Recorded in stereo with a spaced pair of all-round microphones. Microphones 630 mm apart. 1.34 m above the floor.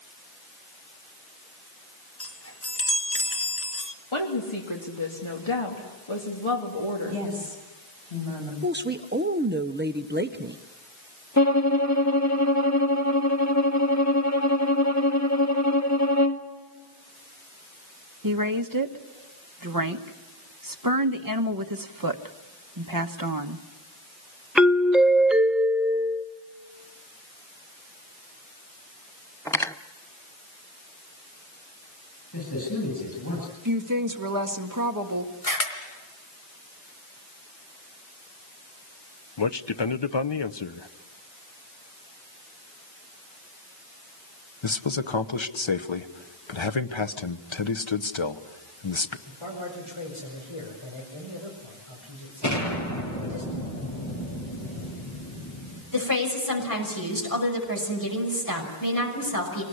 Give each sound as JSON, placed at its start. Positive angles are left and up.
{"t": 2.2, "sound": "a chime", "side_deg": 20, "distance_m": 1.2}
{"t": 4.1, "sound": "a woman speaking", "side_deg": 50, "distance_m": 3.0}
{"t": 7.0, "sound": "a woman speaking", "side_deg": 60, "distance_m": 9.0}
{"t": 8.6, "sound": "a woman speaking", "side_deg": -15, "distance_m": 0.9}
{"t": 11.4, "sound": "a violin", "side_deg": 25, "distance_m": 1.3}
{"t": 18.2, "sound": "a woman speaking", "side_deg": -30, "distance_m": 1.1}
{"t": 24.6, "sound": "a doorbell", "side_deg": 0, "distance_m": 0.7}
{"t": 29.5, "sound": "cutlery clinking", "side_deg": 5, "distance_m": 0.7}
{"t": 32.3, "sound": "a man speaking", "side_deg": 30, "distance_m": 9.0}
{"t": 33.6, "sound": "a woman speaking", "side_deg": -30, "distance_m": 1.8}
{"t": 35.4, "sound": "a camera shutter", "side_deg": 60, "distance_m": 3.5}
{"t": 39.4, "sound": "a man speaking", "side_deg": 45, "distance_m": 0.8}
{"t": 44.6, "sound": "a man speaking", "side_deg": 45, "distance_m": 1.0}
{"t": 49.3, "sound": "a man speaking", "side_deg": 50, "distance_m": 5.0}
{"t": 52.4, "sound": "an explosion", "side_deg": 25, "distance_m": 7.5}
{"t": 55.9, "sound": "a woman speaking", "side_deg": 30, "distance_m": 5.5}